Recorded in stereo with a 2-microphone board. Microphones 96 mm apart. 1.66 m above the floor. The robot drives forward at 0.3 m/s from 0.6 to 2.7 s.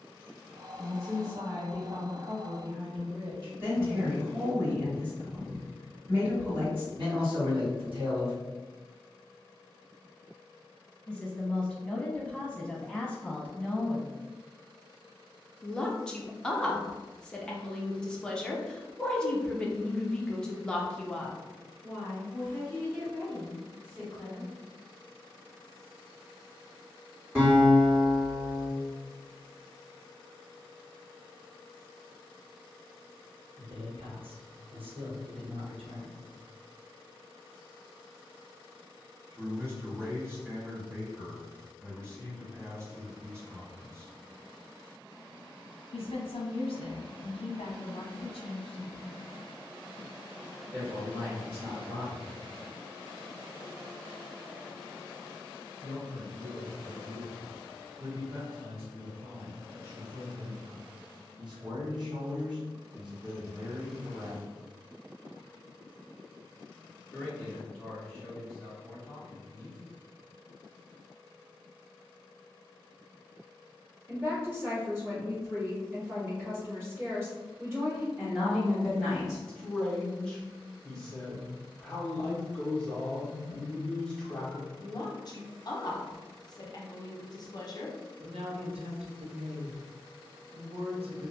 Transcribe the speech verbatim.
Once inside, he found the couple behind a bridge. Then Terry, wholly in his element, made a polite speech. And also related the tale of... This is the most noted deposit of asphalt known. Locked you up? Said Emily with displeasure. Why do you permit Ludovico to lock you up? Why, we'll beg you to get ready, said Clara. The day had passed, and still he did not return. Through Mister Ray Stannard Baker, I received a pass to the peace conference. He spent some years there, and he backed a radical change in the country. Therefore, life was not a problem. The ultimate rule of the rule would be baptized with a flag that should prohibit him. He squared his shoulders and submitted Larry to the rabbit. During dinner, Torres showed himself more talkative than usual. And back to Cypher's went we three, and finding customers scarce, we joined him and nodding him good night. Strange, he said, how life goes on when you lose track of it. Locked you up, said Emily with displeasure. But now the attempt has been made. The words have been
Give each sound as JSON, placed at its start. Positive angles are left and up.
{"t": 0.8, "sound": "a woman speaking", "side_deg": -35, "distance_m": 1.3}
{"t": 3.6, "sound": "a woman speaking", "side_deg": -20, "distance_m": 1.6}
{"t": 7.0, "sound": "a man speaking", "side_deg": -65, "distance_m": 1.0}
{"t": 11.1, "sound": "a woman speaking", "side_deg": 10, "distance_m": 0.5}
{"t": 15.6, "sound": "a woman speaking", "side_deg": 10, "distance_m": 0.5}
{"t": 21.8, "sound": "a woman speaking", "side_deg": -5, "distance_m": 1.3}
{"t": 27.4, "sound": "a guitar", "side_deg": -25, "distance_m": 1.6}
{"t": 33.6, "sound": "a man speaking", "side_deg": -70, "distance_m": 0.8}
{"t": 39.3, "sound": "a man speaking", "side_deg": -30, "distance_m": 1.2}
{"t": 45.9, "sound": "a woman speaking", "side_deg": 85, "distance_m": 0.7}
{"t": 50.7, "sound": "a man speaking", "side_deg": -75, "distance_m": 0.9}
{"t": 55.8, "sound": "a man speaking", "side_deg": -50, "distance_m": 1.4}
{"t": 61.4, "sound": "a man speaking", "side_deg": -55, "distance_m": 0.9}
{"t": 67.1, "sound": "a man speaking", "side_deg": 10, "distance_m": 1.4}
{"t": 74.1, "sound": "a woman speaking", "side_deg": -30, "distance_m": 1.3}
{"t": 78.2, "sound": "a woman speaking", "side_deg": 0, "distance_m": 1.0}
{"t": 79.5, "sound": "a man speaking", "side_deg": 5, "distance_m": 0.9}
{"t": 84.8, "sound": "a woman speaking", "side_deg": 45, "distance_m": 0.6}
{"t": 88.2, "sound": "a woman speaking", "side_deg": -85, "distance_m": 0.6}